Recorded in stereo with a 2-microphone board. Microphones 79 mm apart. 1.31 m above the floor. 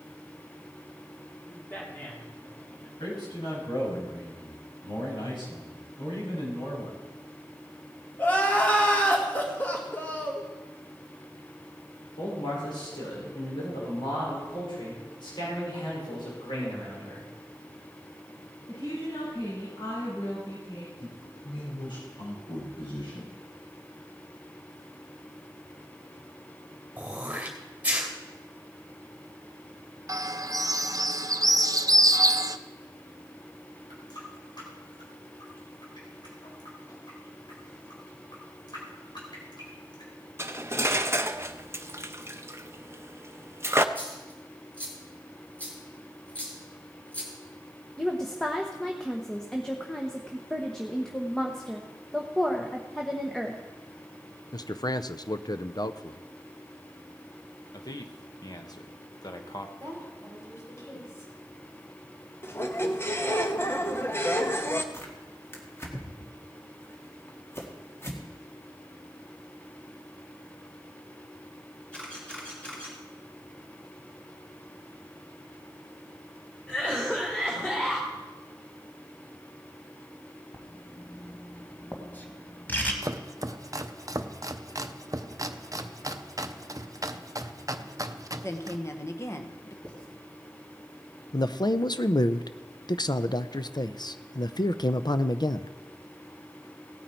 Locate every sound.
1.4 s a man speaking: 25° left (ahead or behind), 3 m
3.0 s a man speaking: 75° left (ahead or behind), 6.5 m
8.2 s crying: 20° left (ahead or behind), 1.8 m
12.2 s a man speaking: 75° left (ahead or behind), 5.5 m
18.7 s a woman speaking: 85° left, 7.5 m
21.0 s a man speaking: 85° left, 4.5 m
27.0 s throat clearing: 15° right (ahead or behind), 2.5 m
30.1 s a bird: 45° right (ahead or behind), 0.5 m
33.9 s a running tap: 60° left (ahead or behind), 4 m
40.4 s cutlery clinking: 35° right (ahead or behind), 0.6 m
44.0 s a dropped coin: 15° left (ahead or behind), 4.5 m
48.0 s a woman speaking: 10° left (ahead or behind), 1.0 m
54.5 s a man speaking: 55° left (ahead or behind), 0.6 m
57.7 s a man speaking: 55° left (ahead or behind), 1.2 m
59.8 s a woman speaking: 45° left (ahead or behind), 5.5 m
62.4 s a squeak: 30° left (ahead or behind), 0.9 m
64.9 s tearing paper: 35° left (ahead or behind), 1.9 m
71.9 s a camera shutter: 15° left (ahead or behind), 4.5 m
76.7 s a cough: 10° left (ahead or behind), 4 m
80.5 s writing: 25° left (ahead or behind), 1.6 m
83.0 s chopping: 45° right (ahead or behind), 0.6 m
88.4 s a woman speaking: 35° left (ahead or behind), 1.1 m
89.8 s writing: 15° left (ahead or behind), 3 m
91.3 s a man speaking: 60° left (ahead or behind), 0.5 m